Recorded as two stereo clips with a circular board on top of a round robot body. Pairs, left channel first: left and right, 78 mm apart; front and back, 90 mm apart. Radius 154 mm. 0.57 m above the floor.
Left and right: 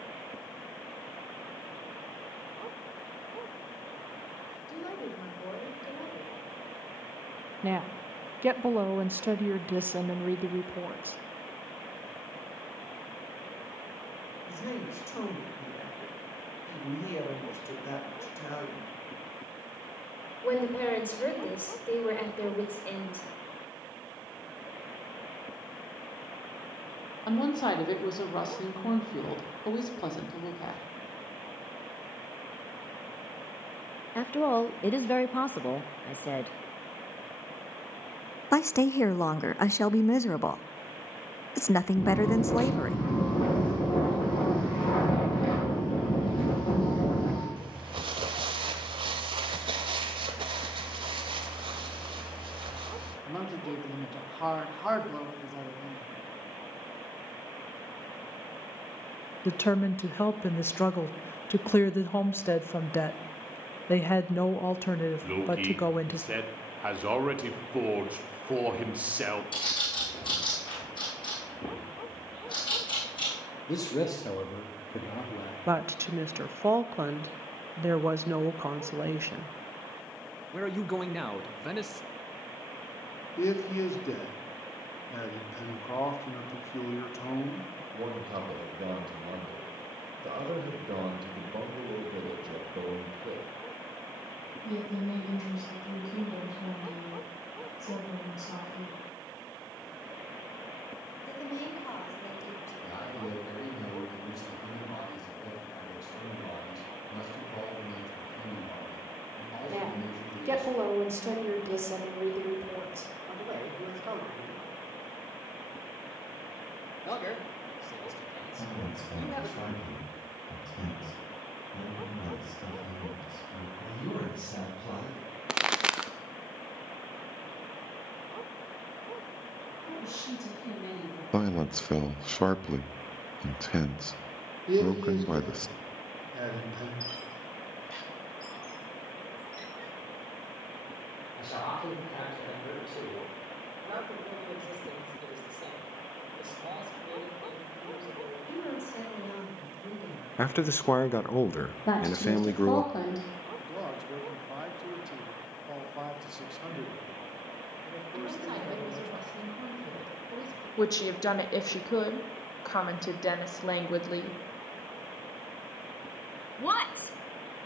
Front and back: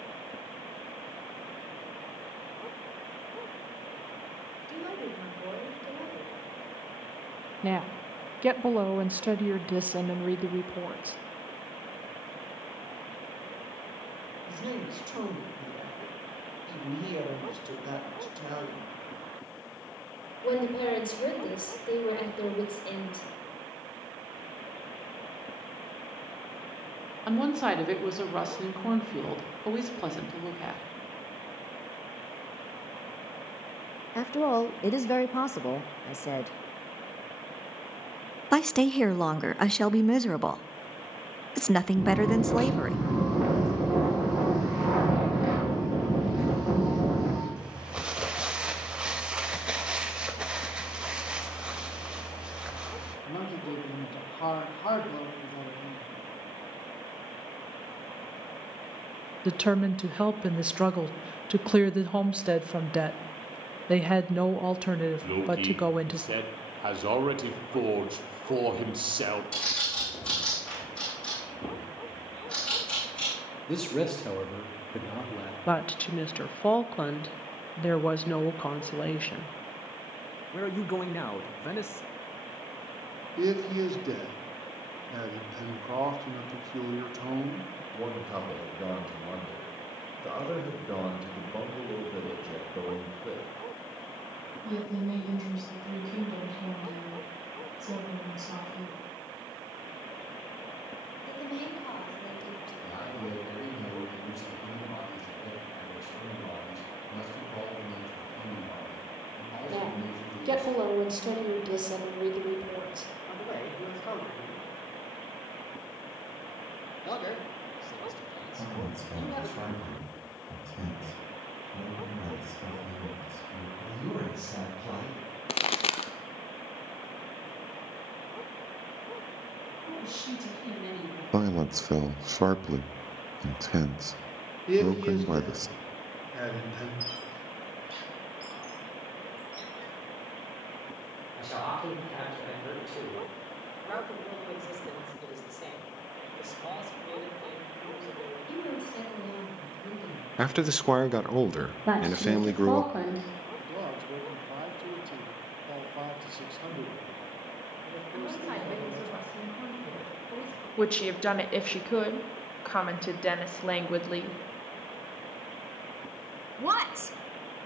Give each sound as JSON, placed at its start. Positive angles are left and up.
{"t": 4.7, "sound": "a woman speaking", "azimuth_deg": 130, "distance_m": 2.5}
{"t": 7.6, "sound": "a woman speaking", "azimuth_deg": -125, "distance_m": 0.7}
{"t": 14.5, "sound": "a woman speaking", "azimuth_deg": 145, "distance_m": 3.0}
{"t": 20.4, "sound": "a woman speaking", "azimuth_deg": 25, "distance_m": 3.5}
{"t": 27.3, "sound": "a woman speaking", "azimuth_deg": 100, "distance_m": 2.5}
{"t": 34.1, "sound": "a woman speaking", "azimuth_deg": 40, "distance_m": 0.6}
{"t": 38.5, "sound": "a woman speaking", "azimuth_deg": 80, "distance_m": 0.6}
{"t": 42.0, "sound": "snoring", "azimuth_deg": 100, "distance_m": 7.5}
{"t": 47.6, "sound": "crumpling", "azimuth_deg": -100, "distance_m": 0.7}
{"t": 53.3, "sound": "a woman speaking", "azimuth_deg": 0, "distance_m": 1.8}
{"t": 59.5, "sound": "a woman speaking", "azimuth_deg": 115, "distance_m": 0.8}
{"t": 65.2, "sound": "a man speaking", "azimuth_deg": -160, "distance_m": 1.6}
{"t": 69.5, "sound": "a bird", "azimuth_deg": 80, "distance_m": 7.0}
{"t": 73.7, "sound": "a man speaking", "azimuth_deg": 85, "distance_m": 1.7}
{"t": 75.7, "sound": "a woman speaking", "azimuth_deg": -65, "distance_m": 0.8}
{"t": 80.5, "sound": "a man speaking", "azimuth_deg": 0, "distance_m": 0.9}
{"t": 83.4, "sound": "a man speaking", "azimuth_deg": 140, "distance_m": 1.7}
{"t": 87.9, "sound": "a man speaking", "azimuth_deg": -100, "distance_m": 3.0}
{"t": 94.6, "sound": "a woman speaking", "azimuth_deg": 135, "distance_m": 6.5}
{"t": 101.3, "sound": "a woman speaking", "azimuth_deg": 45, "distance_m": 4.5}
{"t": 102.8, "sound": "a man speaking", "azimuth_deg": 55, "distance_m": 5.5}
{"t": 109.7, "sound": "a woman speaking", "azimuth_deg": -150, "distance_m": 2.5}
{"t": 113.3, "sound": "a man speaking", "azimuth_deg": -55, "distance_m": 2.5}
{"t": 117.0, "sound": "a man speaking", "azimuth_deg": 45, "distance_m": 2.5}
{"t": 118.6, "sound": "a man speaking", "azimuth_deg": 120, "distance_m": 4.5}
{"t": 123.8, "sound": "a man speaking", "azimuth_deg": 95, "distance_m": 5.0}
{"t": 125.5, "sound": "a pop", "azimuth_deg": -10, "distance_m": 0.5}
{"t": 129.8, "sound": "a woman speaking", "azimuth_deg": 135, "distance_m": 6.5}
{"t": 131.3, "sound": "a man speaking", "azimuth_deg": 165, "distance_m": 0.7}
{"t": 134.7, "sound": "a man speaking", "azimuth_deg": -95, "distance_m": 3.5}
{"t": 137.0, "sound": "a squeak", "azimuth_deg": 170, "distance_m": 5.5}
{"t": 141.4, "sound": "a man speaking", "azimuth_deg": 90, "distance_m": 4.0}
{"t": 143.8, "sound": "a man speaking", "azimuth_deg": -95, "distance_m": 4.5}
{"t": 148.5, "sound": "a woman speaking", "azimuth_deg": 30, "distance_m": 4.0}
{"t": 150.4, "sound": "a man speaking", "azimuth_deg": 105, "distance_m": 0.7}
{"t": 151.9, "sound": "a woman speaking", "azimuth_deg": 110, "distance_m": 1.8}
{"t": 153.6, "sound": "a man speaking", "azimuth_deg": -170, "distance_m": 2.0}
{"t": 158.1, "sound": "a woman speaking", "azimuth_deg": -110, "distance_m": 3.5}
{"t": 160.8, "sound": "a woman speaking", "azimuth_deg": 75, "distance_m": 1.5}
{"t": 166.6, "sound": "a woman speaking", "azimuth_deg": 140, "distance_m": 1.1}